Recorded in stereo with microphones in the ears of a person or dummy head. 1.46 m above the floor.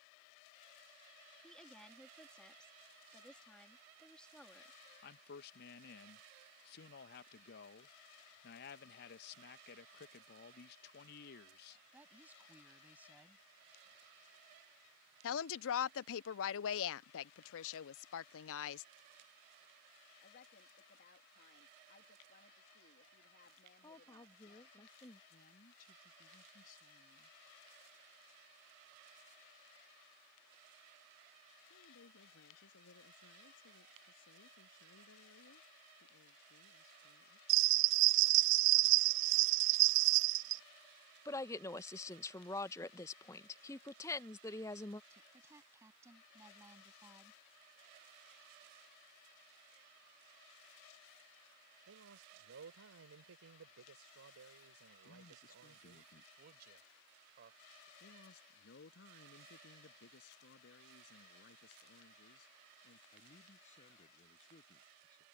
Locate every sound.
1.4 s a woman speaking: 5° left (ahead or behind)
5.0 s a man speaking: 55° left (ahead or behind)
11.9 s a woman speaking: 5° right (ahead or behind)
15.2 s a woman speaking: 80° left
20.2 s a woman speaking: 55° left (ahead or behind)
23.8 s a woman speaking: 15° left (ahead or behind)
25.3 s a woman speaking: 50° left (ahead or behind)
31.7 s a woman speaking: 80° left
37.5 s a bell: 65° right (ahead or behind)
41.2 s a woman speaking: 20° left (ahead or behind)
45.1 s a woman speaking: 15° right (ahead or behind)
51.9 s a man speaking: 85° right
55.0 s a man speaking: 45° left (ahead or behind)
56.4 s a man speaking: 55° right (ahead or behind)
58.0 s a man speaking: 60° left (ahead or behind)
63.1 s a man speaking: 35° left (ahead or behind)